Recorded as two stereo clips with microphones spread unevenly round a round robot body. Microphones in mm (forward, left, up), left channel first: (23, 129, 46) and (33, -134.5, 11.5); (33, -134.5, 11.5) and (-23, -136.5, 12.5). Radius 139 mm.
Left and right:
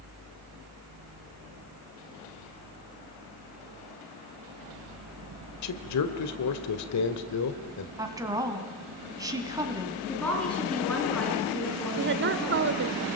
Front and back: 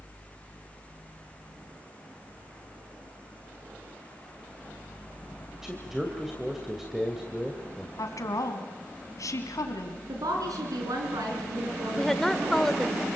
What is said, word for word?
Chip jerked his horse to a standstill. After all, she coveted. The body should be one side. He had not followed the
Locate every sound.
5.6 s a man speaking: 95° left, 2 m
8.0 s a woman speaking: 15° right, 3 m
10.1 s a woman speaking: straight behind, 5 m
12.0 s a woman speaking: 80° right, 1.9 m